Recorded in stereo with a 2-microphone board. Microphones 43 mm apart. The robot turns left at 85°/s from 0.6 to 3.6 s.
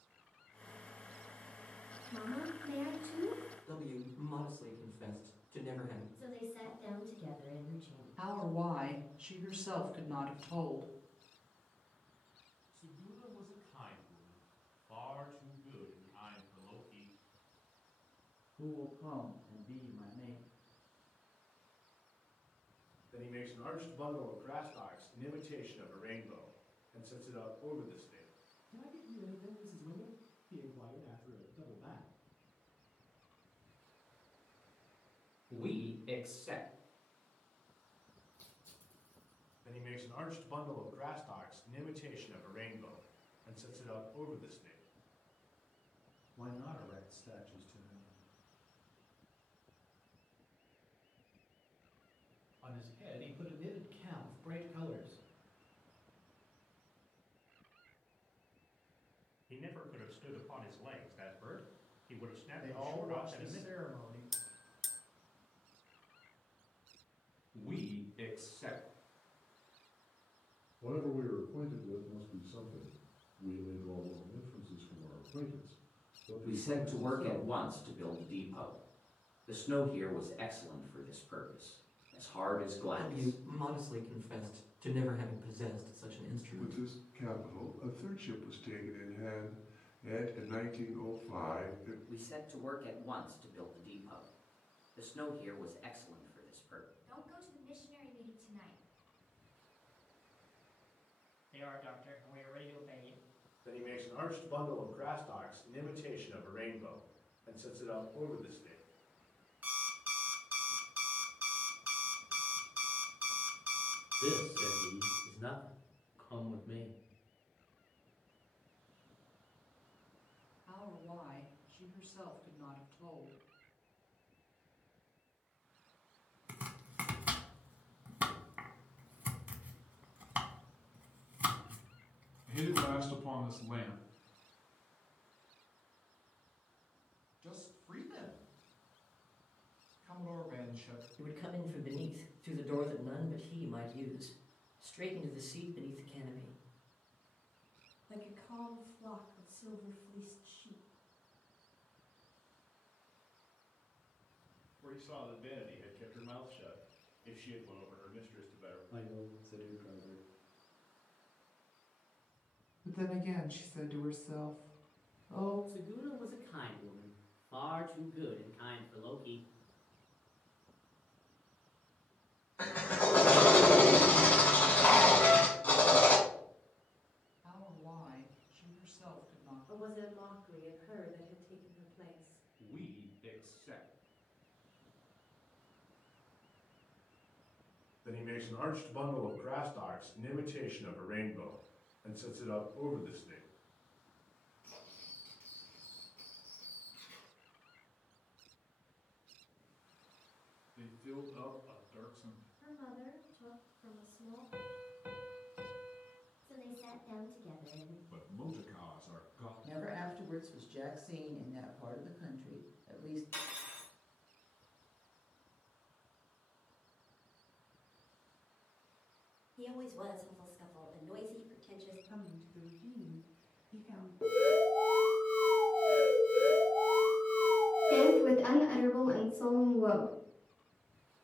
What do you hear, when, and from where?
2.1 s a woman speaking: 10° right, 1.5 m; by 3.4 s 120° right, 1.5 m
3.7 s a man speaking: 55° left (ahead or behind), 3 m
6.2 s a woman speaking: 25° left (ahead or behind), 1.8 m
8.2 s a woman speaking: 25° right (ahead or behind), 1.2 m
12.7 s a man speaking: 20° left (ahead or behind), 1.2 m
18.6 s a man speaking: 35° left (ahead or behind), 2.0 m
23.1 s a man speaking: 50° left (ahead or behind), 2.5 m
28.7 s a man speaking: 40° left (ahead or behind), 1.7 m
35.5 s a man speaking: 15° right (ahead or behind), 1.6 m
38.3 s crushing: 85° left, 3 m
39.6 s a man speaking: 15° left (ahead or behind), 1.1 m
46.4 s a man speaking: 30° left (ahead or behind), 1.7 m
52.6 s a man speaking: 45° right (ahead or behind), 1.4 m
59.5 s a man speaking: 5° right (ahead or behind), 1.0 m
62.6 s a man speaking: 25° right (ahead or behind), 1.0 m
64.3 s a bell: 5° right (ahead or behind), 0.6 m
67.5 s a man speaking: 10° left (ahead or behind), 1.2 m
70.8 s a man speaking: 50° left (ahead or behind), 2 m
76.4 s a man speaking: 50° left (ahead or behind), 2 m
83.0 s a man speaking: 30° right (ahead or behind), 1.6 m
86.6 s a man speaking: 30° left (ahead or behind), 1.5 m
92.1 s a man speaking: 45° left (ahead or behind), 1.8 m
97.1 s a woman speaking: 30° right (ahead or behind), 2 m
101.5 s a man speaking: 40° left (ahead or behind), 1.2 m
103.7 s a man speaking: 50° left (ahead or behind), 2.5 m
109.6 s an alarm clock: 45° right (ahead or behind), 0.8 m
114.2 s a man speaking: 60° left (ahead or behind), 1.8 m
120.7 s a woman speaking: 45° left (ahead or behind), 2.5 m
126.5 s chopping: 40° right (ahead or behind), 0.6 m
132.5 s a man speaking: 25° right (ahead or behind), 1.2 m
137.4 s a man speaking: 30° right (ahead or behind), 1.2 m
141.2 s a man speaking: 5° right (ahead or behind), 1.2 m
148.1 s a woman speaking: 55° left (ahead or behind), 2.5 m
154.8 s a man speaking: 20° left (ahead or behind), 1.2 m
158.9 s a man speaking: 50° left (ahead or behind), 1.6 m
162.8 s a woman speaking: 35° left (ahead or behind), 1.4 m
165.7 s a man speaking: 60° left (ahead or behind), 1.9 m
172.6 s a drill: 50° left (ahead or behind), 0.9 m
175.2 s a trumpet: 65° left (ahead or behind), 2.5 m
177.4 s a woman speaking: 20° right (ahead or behind), 1.1 m
179.7 s a woman speaking: 60° left (ahead or behind), 2.5 m
182.6 s a man speaking: 30° left (ahead or behind), 1.6 m
188.1 s a man speaking: 55° left (ahead or behind), 2 m
194.6 s cutlery clinking: 50° left (ahead or behind), 2.5 m
200.8 s a man speaking: 10° right (ahead or behind), 1.2 m
202.6 s a woman speaking: 60° left (ahead or behind), 2.5 m
204.5 s a piano: 40° right (ahead or behind), 0.6 m
206.4 s a woman speaking: 45° left (ahead or behind), 1.5 m
208.1 s a man speaking: 30° left (ahead or behind), 2 m
209.6 s a woman speaking: 20° right (ahead or behind), 1.0 m
213.3 s cutlery clinking: 65° left (ahead or behind), 2.5 m
219.6 s a woman speaking: 10° left (ahead or behind), 1.5 m
222.1 s a woman speaking: 30° left (ahead or behind), 2.5 m
224.2 s an alarm: 25° left (ahead or behind), 1.5 m
227.9 s a woman speaking: 50° left (ahead or behind), 1.7 m